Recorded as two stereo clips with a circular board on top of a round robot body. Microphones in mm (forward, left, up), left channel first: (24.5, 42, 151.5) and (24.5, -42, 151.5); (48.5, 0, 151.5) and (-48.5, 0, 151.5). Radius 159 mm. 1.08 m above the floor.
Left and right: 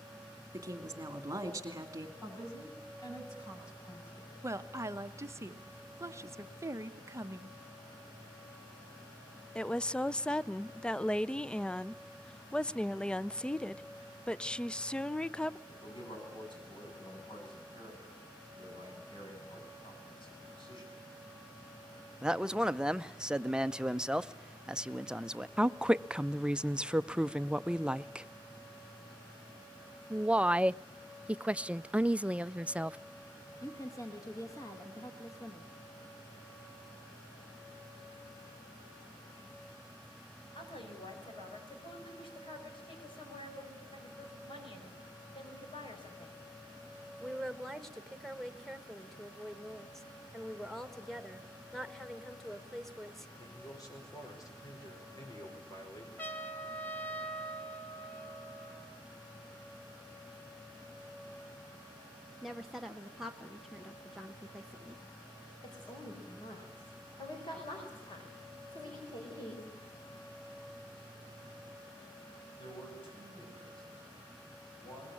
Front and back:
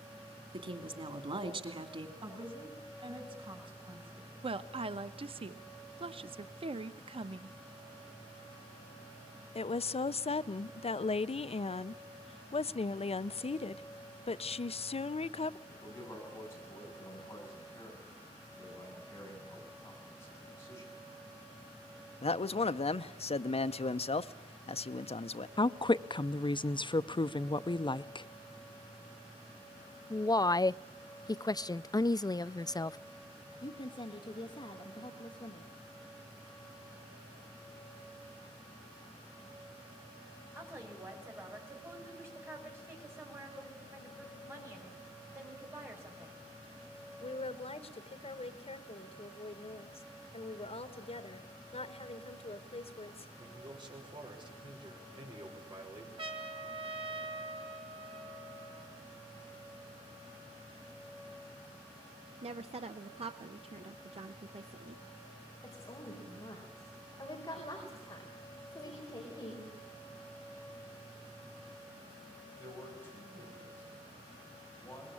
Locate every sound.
0.5 s a woman speaking: 145° right, 2.5 m
2.2 s a woman speaking: 145° left, 8 m
4.4 s a woman speaking: 150° right, 0.9 m
9.6 s a woman speaking: 10° left, 0.6 m
15.7 s a man speaking: 65° left, 9.5 m
22.2 s a man speaking: 10° right, 0.7 m
25.6 s a woman speaking: 10° right, 0.7 m
30.1 s a woman speaking: 20° right, 0.6 m
33.6 s a woman speaking: 40° left, 2.5 m
40.5 s a woman speaking: 115° left, 5.5 m
47.2 s a woman speaking: 5° left, 1.9 m
53.4 s a man speaking: 140° left, 5 m
56.2 s a trumpet: 160° left, 1.8 m
62.4 s a woman speaking: straight behind, 0.8 m
65.6 s a woman speaking: 60° left, 5 m
72.6 s a man speaking: 75° left, 8.5 m